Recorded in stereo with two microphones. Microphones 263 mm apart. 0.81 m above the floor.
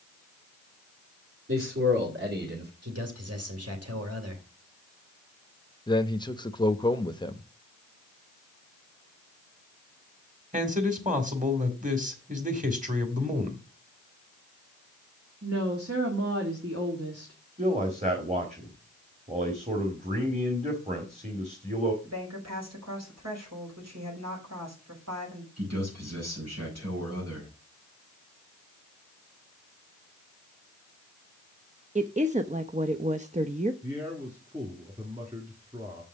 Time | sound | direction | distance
1.5 | a man speaking | 60° right (ahead or behind) | 2.5 m
2.8 | a man speaking | 65° right (ahead or behind) | 2.5 m
5.9 | a man speaking | 15° left (ahead or behind) | 0.8 m
10.5 | a man speaking | 30° right (ahead or behind) | 2 m
15.4 | a woman speaking | 60° right (ahead or behind) | 1.9 m
17.6 | a man speaking | 25° right (ahead or behind) | 1.9 m
22.0 | a woman speaking | 80° right | 4.5 m
25.6 | a man speaking | 75° right (ahead or behind) | 5 m
31.9 | a woman speaking | 30° right (ahead or behind) | 0.6 m
33.8 | a man speaking | 20° right (ahead or behind) | 2.5 m